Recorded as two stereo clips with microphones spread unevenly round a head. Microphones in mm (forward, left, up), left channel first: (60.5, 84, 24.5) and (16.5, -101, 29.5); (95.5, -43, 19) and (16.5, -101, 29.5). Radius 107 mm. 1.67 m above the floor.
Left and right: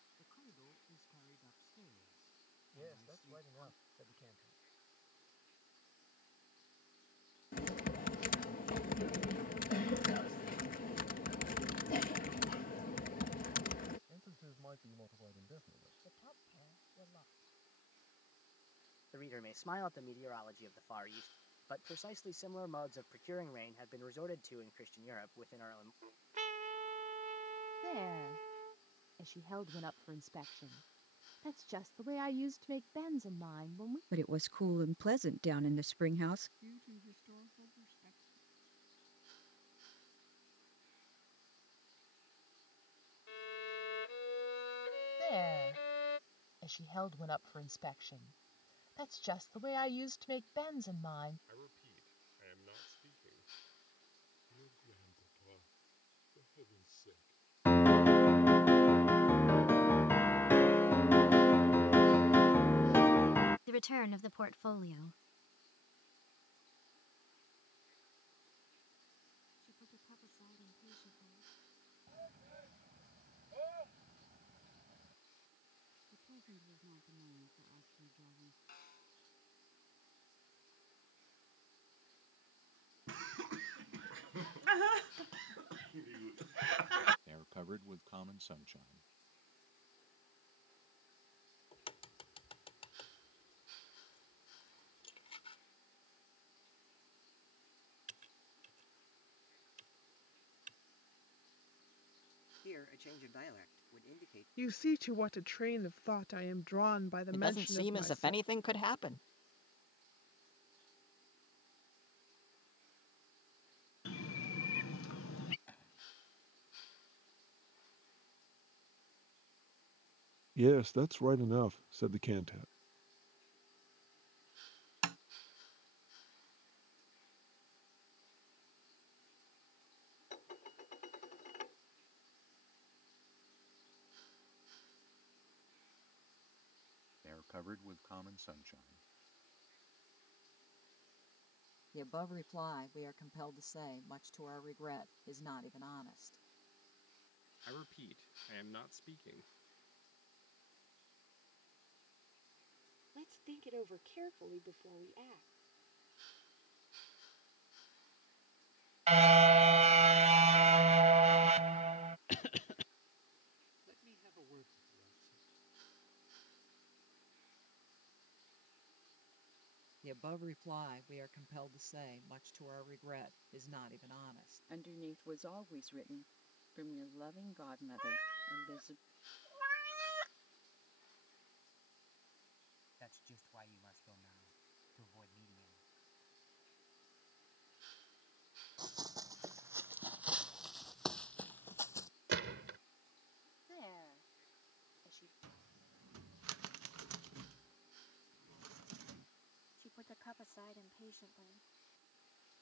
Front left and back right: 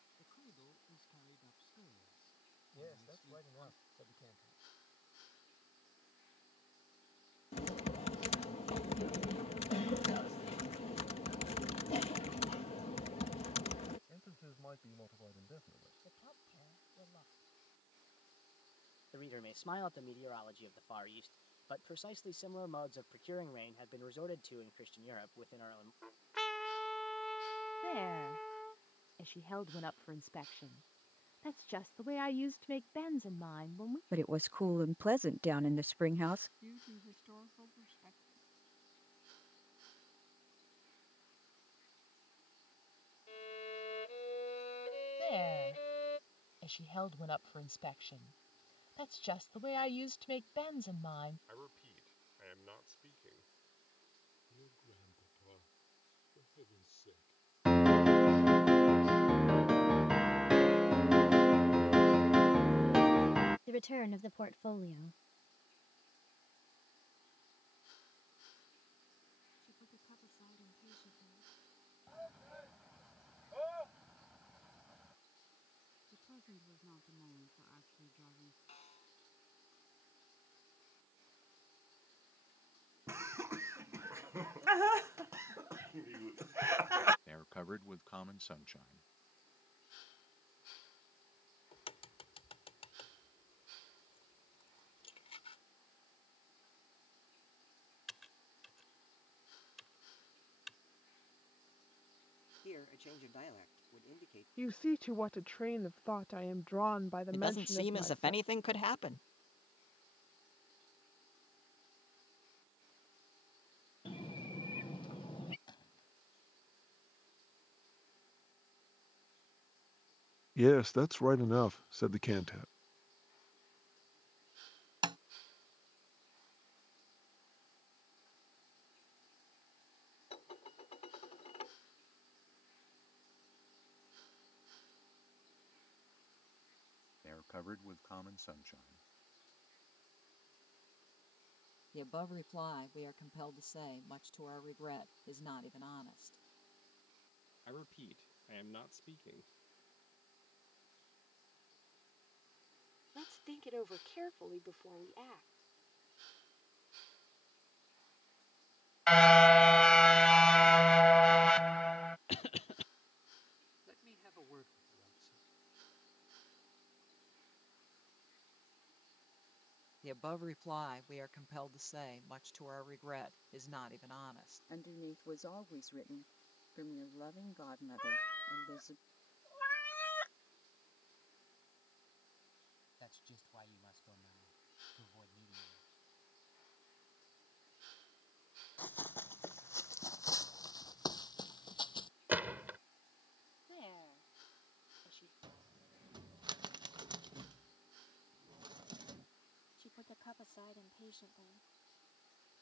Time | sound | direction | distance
0.2 | a man speaking | straight ahead | ?
2.7 | a man speaking | 15° right | ?
7.5 | typing on a keyboard | 30° left | ?
14.1 | a man speaking | 30° right | ?
16.0 | a woman speaking | 15° left | ?
19.1 | a man speaking | straight ahead | ?
26.0 | a trumpet | 50° right | ?
27.8 | a woman speaking | 35° right | ?
34.1 | a woman speaking | 75° right | ?
36.6 | a woman speaking | 65° right | ?
43.3 | a violin | 60° left | ?
45.2 | a woman speaking | 5° left | ?
51.5 | a man speaking | 65° right | ?
54.5 | a man speaking | 30° left | ?
57.6 | a piano | 150° left | ?
63.7 | a woman speaking | 85° left | ?
69.6 | a woman speaking | 15° left | ?
72.1 | a shout | 60° right | ?
76.1 | a woman speaking | 45° right | ?
78.7 | a snare drum | 35° left | ?
83.1 | laughter | 80° right | ?
87.3 | a man speaking | 45° right | ?
91.7 | a crack | 15° left | ?
98.1 | typing on a keyboard | 55° right | ?
102.6 | a man speaking | 40° left | ?
104.6 | a woman speaking | 125° left | ?
107.3 | a man speaking | 10° left | ?
114.0 | a bird | 105° left | ?
115.7 | a gunshot | 5° right | ?
120.6 | a man speaking | 55° right | ?
125.0 | tapping | 105° right | ?
130.3 | dishes clattering | 25° left | ?
137.2 | a man speaking | 25° right | ?
141.9 | a woman speaking | 5° left | ?
147.7 | a man speaking | 50° left | ?
153.2 | a woman speaking | 55° right | ?
159.1 | a car horn | 50° right | ?
162.3 | a cough | 25° left | ?
163.9 | a man speaking | 55° right | ?
170.0 | a woman speaking | 55° right | ?
174.7 | a woman speaking | 20° right | ?
178.0 | a cat meowing | 30° right | ?
183.0 | a man speaking | straight ahead | ?
188.8 | running footsteps | 35° right | ?
192.3 | a gunshot | 75° right | ?
193.7 | a woman speaking | 5° left | ?
195.4 | a cupboard door | 100° right | ?
199.8 | a woman speaking | straight ahead | ?